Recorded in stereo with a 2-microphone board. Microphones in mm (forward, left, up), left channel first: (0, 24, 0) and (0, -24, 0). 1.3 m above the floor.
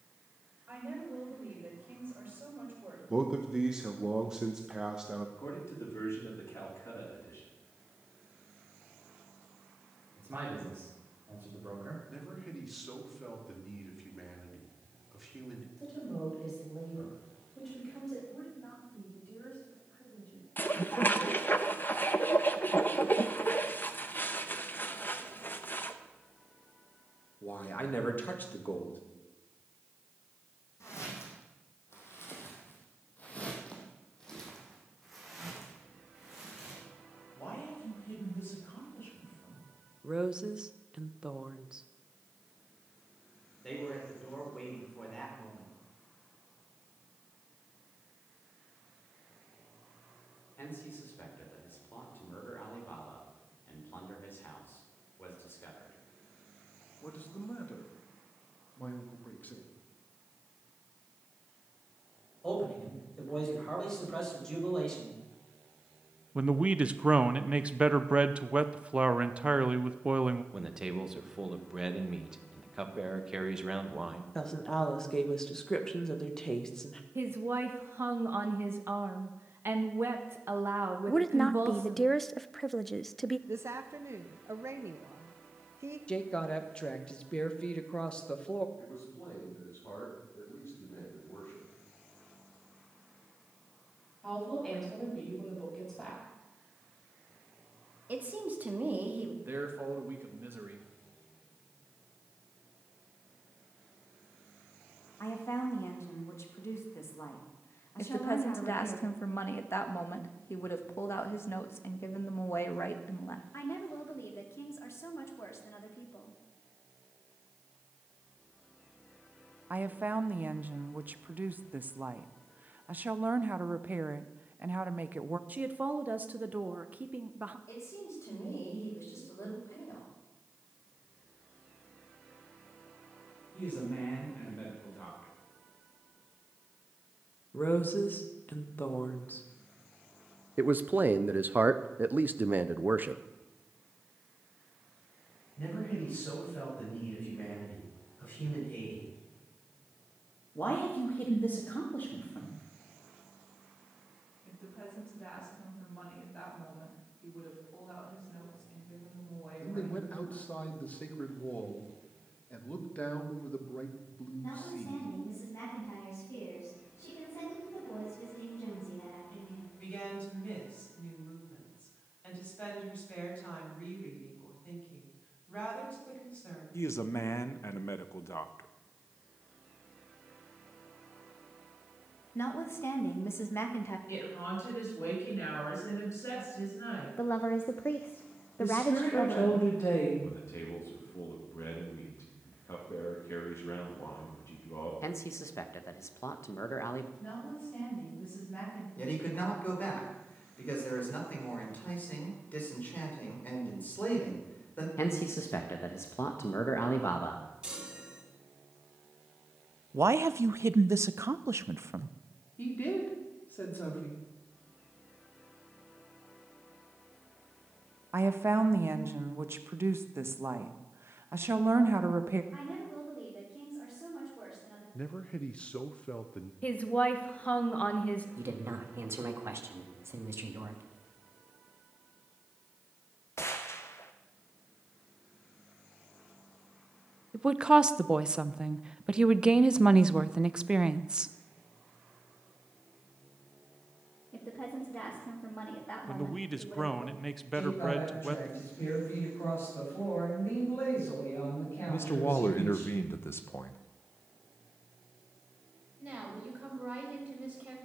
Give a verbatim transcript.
I never will believe that kings are so much work. Both of these have long since passed out. According to the version of the Calcutta edition. It's my business, answered the broker. Never had he so felt the need of humanity, of human... Such a mode is labor, which becomes it would not be the dearest of privileges. Why, I never touched the gold. Why have you hidden this accomplishment from me? Roses and thorns. They were at the door waiting for that moment. Hence he suspected that his plot to murder Ali Baba and plunder his house was discovered. What is the matter? My uncle breaks in. Opening it, the boys could hardly suppress their jubilation. When the wheat is grown, it makes better bread to wet the flour entirely with boiling. When the tables are full of bread and meat, and the cupbearer carries round wine. Cousin Alice gave us descriptions of their tastes. And his wife hung on his arm and wept aloud with Would it not be the dearest of privileges to be... This afternoon, a rainy one. He... Jake got up, dragged his bare feet across the floor. It was plain that his heart at least demanded worship. How will Anton be when the boat gets back? It seems to me he... There followed a week of misery. I have found the engine which produced this light. I if the peasants had asked him for money at that moment, he would have pulled out his notes and given them away right and left. I never will believe that kings are so much worse than other people. I have found the engine which produced this light. I shall learn how to repair it and how to make it work. She had followed us to the door, keeping behind. It seems to me he was just a little pale. He is a man and a medical doctor. Roses and thorns. It was plain that his heart at least demanded worship. Never had he so felt the need of humanity, of human aid. Why have you hidden this accomplishment from him? If the peasants had asked him for money at that moment, he would have pulled out his notes and given them away. And they went outside the sacred wall and looked down over the bright blue sea. Notwithstanding Missus McIntyre's fears, she consented to the boys visiting Jonesy that afternoon. Began to miss new movements and to spend her spare time rereading or thinking, rather to the concern. He is a man and a medical doctor. Notwithstanding Missus McIntyre. It haunted his waking hours and obsessed his night. The lover is the priest. The ravaged lover. When the tables are full of bread and meat, the cupbearer carries round wine. Hence he suspected that his plot to murder Ali... Notwithstanding Missus McIntyre. Yet he could not go back, because there is nothing more enticing, disenchanting, and enslaving than... Hence he suspected that his plot to murder Ali Baba. Why have you hidden this accomplishment from him? He did, said Sophie. I have found the engine which produced this light. I shall learn how to repair... I never will believe that kings are so much worse than other... Never had he so felt the... His wife hung on his... You did not answer my question, said Mister York. It would cost the boy something, but he would gain his money's worth in experience. If the peasants had asked him for money at that moment... When the wheat is grown, it makes better bread to wet... his bare feet across the floor and leaned lazily on the counter. Mister Waller intervened at this point. Now, will you come right into Miss Keffer's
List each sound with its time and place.
0.7 s a woman speaking: 45° right (ahead or behind), 6 m
3.1 s a man speaking: 15° right (ahead or behind), 0.9 m
5.4 s a man speaking: 80° left, 4 m
10.2 s a man speaking: 45° right (ahead or behind), 3.5 m
12.1 s a man speaking: centre (ahead or behind), 3 m
15.8 s a woman speaking: 5° left (ahead or behind), 6.5 m
18.3 s a woman speaking: 35° left (ahead or behind), 7.5 m
20.6 s dishes clattering: 45° left (ahead or behind), 0.8 m
27.4 s a man speaking: 40° left (ahead or behind), 2.0 m
30.8 s footsteps: 75° left (ahead or behind), 4 m; by 36.9 s 10° right (ahead or behind), 6.5 m
37.3 s a man speaking: 50° left (ahead or behind), 6 m
40.0 s a woman speaking: 15° right (ahead or behind), 0.8 m
43.6 s a man speaking: 10° left (ahead or behind), 3.5 m
50.6 s a man speaking: 50° left (ahead or behind), 4.5 m
57.0 s a man speaking: 40° left (ahead or behind), 2 m
62.4 s a man speaking: 15° left (ahead or behind), 5 m
66.3 s a man speaking: 25° right (ahead or behind), 0.6 m
70.5 s a man speaking: 15° right (ahead or behind), 1.4 m
74.3 s a woman speaking: 15° left (ahead or behind), 1.6 m
77.2 s a woman speaking: 60° right (ahead or behind), 1.2 m
81.1 s a woman speaking: 5° left (ahead or behind), 0.6 m
83.5 s a woman speaking: 70° right (ahead or behind), 0.9 m
86.1 s a woman speaking: 20° left (ahead or behind), 1.3 m
88.8 s a man speaking: 60° left (ahead or behind), 9 m
94.2 s a woman speaking: 10° left (ahead or behind), 7 m
98.1 s a woman speaking: 35° right (ahead or behind), 2 m
99.4 s a man speaking: 55° right (ahead or behind), 2 m
105.2 s a woman speaking: 70° left (ahead or behind), 2 m
108.0 s a woman speaking: 60° left (ahead or behind), 1.2 m
113.5 s a woman speaking: 75° left (ahead or behind), 2.5 m
119.7 s a woman speaking: 40° right (ahead or behind), 0.7 m
125.5 s a woman speaking: 35° right (ahead or behind), 0.7 m
127.7 s a woman speaking: 85° left, 6 m
133.5 s a man speaking: 40° left (ahead or behind), 4 m
137.5 s a woman speaking: 45° left (ahead or behind), 1.5 m
140.6 s a man speaking: 40° right (ahead or behind), 0.6 m
145.6 s a man speaking: 35° left (ahead or behind), 8.5 m
150.6 s a man speaking: 50° left (ahead or behind), 2 m
154.4 s a woman speaking: 30° left (ahead or behind), 6.5 m
159.6 s a man speaking: 30° left (ahead or behind), 1.9 m
164.4 s a woman speaking: 70° left (ahead or behind), 7.5 m
169.8 s a woman speaking: 30° left (ahead or behind), 6.5 m
176.7 s a man speaking: 75° left (ahead or behind), 0.8 m
182.3 s a woman speaking: 65° left (ahead or behind), 1.8 m
184.1 s a woman speaking: 85° left, 7.5 m
187.2 s a woman speaking: 50° left (ahead or behind), 0.7 m
188.6 s a woman speaking: 80° left, 2.5 m
190.2 s a man speaking: 75° left (ahead or behind), 2.5 m
195.0 s a man speaking: 85° left, 1.1 m
197.2 s a woman speaking: 25° left (ahead or behind), 9 m
199.0 s a man speaking: 40° left (ahead or behind), 4 m
205.0 s a man speaking: 70° left (ahead or behind), 1.1 m
207.6 s a chime: 20° right (ahead or behind), 3 m
209.9 s a man speaking: 80° right, 0.5 m
212.6 s a woman speaking: 45° left (ahead or behind), 3.5 m
218.1 s a woman speaking: 60° right (ahead or behind), 1.0 m
222.5 s a woman speaking: 5° right (ahead or behind), 4 m
224.9 s a man speaking: 25° left (ahead or behind), 0.6 m
226.6 s a woman speaking: 30° left (ahead or behind), 1.5 m
228.4 s a woman speaking: 65° right (ahead or behind), 1.8 m
233.4 s a gunshot: 70° left (ahead or behind), 1.0 m
237.3 s a woman speaking: 20° right (ahead or behind), 0.6 m
244.3 s a woman speaking: 30° left (ahead or behind), 2 m
246.1 s a man speaking: 5° left (ahead or behind), 0.8 m
247.5 s a woman speaking: 55° left (ahead or behind), 8.5 m
251.9 s a man speaking: 55° left (ahead or behind), 0.9 m
256.0 s a woman speaking: 30° right (ahead or behind), 6 m